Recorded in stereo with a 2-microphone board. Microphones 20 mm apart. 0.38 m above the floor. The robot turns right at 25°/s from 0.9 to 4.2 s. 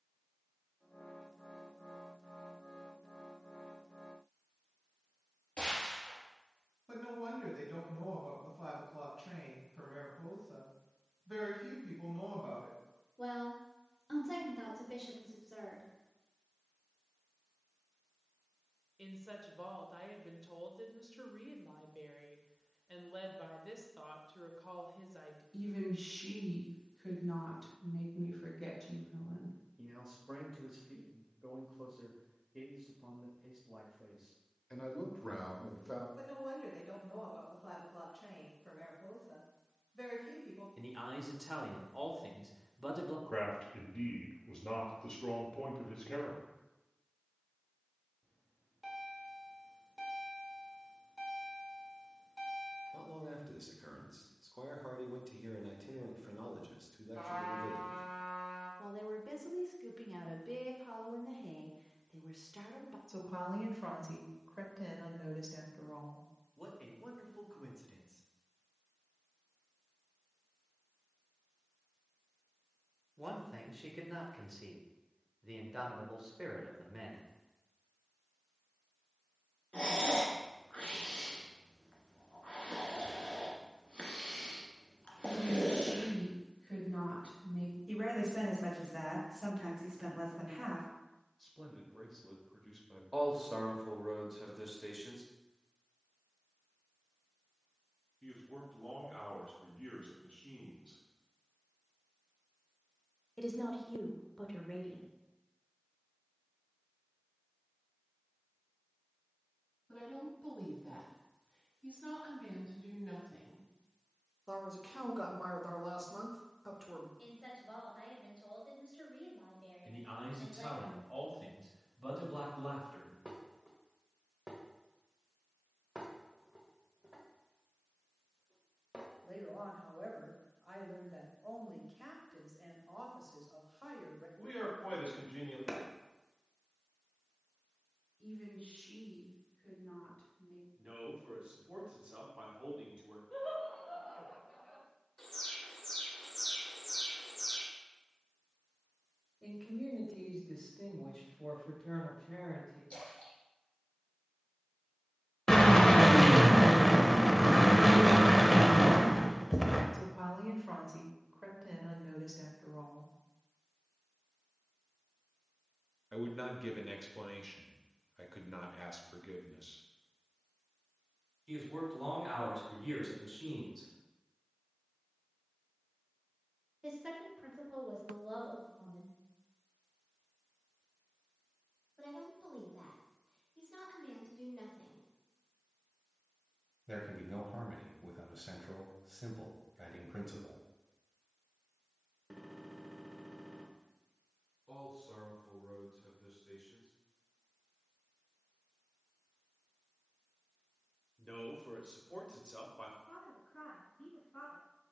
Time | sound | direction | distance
5.6 | a gunshot | 40° left (ahead or behind) | 2.5 m
6.9 | a woman speaking | 5° right (ahead or behind) | 1.9 m
13.2 | a woman speaking | 25° left (ahead or behind) | 1.3 m
19.0 | a woman speaking | 30° right (ahead or behind) | 0.9 m
25.5 | a woman speaking | 10° left (ahead or behind) | 2.5 m
29.8 | a man speaking | 15° right (ahead or behind) | 1.0 m
34.7 | a man speaking | 35° left (ahead or behind) | 1.1 m
36.2 | a woman speaking | 25° left (ahead or behind) | 1.5 m
40.8 | a man speaking | 20° right (ahead or behind) | 0.9 m
43.3 | a man speaking | 30° left (ahead or behind) | 0.9 m
48.2 | a bell | 15° right (ahead or behind) | 1.4 m
52.9 | a man speaking | 15° right (ahead or behind) | 1.0 m
57.1 | a trumpet | 35° right (ahead or behind) | 1.7 m
58.8 | a woman speaking | 20° left (ahead or behind) | 0.9 m
63.1 | a woman speaking | centre (ahead or behind) | 1.1 m
66.6 | a man speaking | 30° left (ahead or behind) | 1.2 m
73.2 | a man speaking | 25° right (ahead or behind) | 1.2 m
79.7 | breathing | 55° left (ahead or behind) | 1.4 m
85.2 | a woman speaking | 45° left (ahead or behind) | 1.8 m
87.9 | a woman speaking | 25° right (ahead or behind) | 1.9 m
91.4 | a man speaking | centre (ahead or behind) | 1.3 m
93.1 | a man speaking | 15° right (ahead or behind) | 1.2 m
98.2 | a man speaking | 35° left (ahead or behind) | 2.5 m
103.4 | a woman speaking | 20° left (ahead or behind) | 1.0 m
109.9 | a woman speaking | 60° left (ahead or behind) | 3 m
114.5 | a woman speaking | centre (ahead or behind) | 1.1 m
117.2 | a woman speaking | 50° left (ahead or behind) | 2 m
119.8 | a man speaking | 35° left (ahead or behind) | 2 m
123.2 | dishes clattering | 45° right (ahead or behind) | 1.0 m
129.2 | a woman speaking | 15° right (ahead or behind) | 1.8 m
134.4 | a man speaking | 50° left (ahead or behind) | 2.0 m
135.7 | a clap | 25° right (ahead or behind) | 0.9 m
138.2 | a woman speaking | 55° left (ahead or behind) | 3 m
140.8 | a man speaking | 55° right (ahead or behind) | 2 m
143.3 | laughter | 25° left (ahead or behind) | 1.4 m
145.2 | an alarm | 20° left (ahead or behind) | 1.2 m
149.4 | a man speaking | 20° left (ahead or behind) | 1.5 m
152.9 | a splash | 60° left (ahead or behind) | 2.5 m
155.5 | a drill | 15° left (ahead or behind) | 0.7 m
159.9 | a woman speaking | 30° right (ahead or behind) | 1.2 m
166.1 | a man speaking | 10° left (ahead or behind) | 0.8 m
171.5 | a man speaking | centre (ahead or behind) | 3 m
176.8 | a woman speaking | 40° right (ahead or behind) | 1.6 m
182.0 | a woman speaking | 50° left (ahead or behind) | 2.5 m
186.9 | a man speaking | 10° left (ahead or behind) | 1.3 m
192.3 | a gunshot | 5° right (ahead or behind) | 1.2 m
194.7 | a man speaking | 5° left (ahead or behind) | 3 m
201.2 | a man speaking | 40° left (ahead or behind) | 1.1 m
203.1 | a woman speaking | 65° left (ahead or behind) | 3 m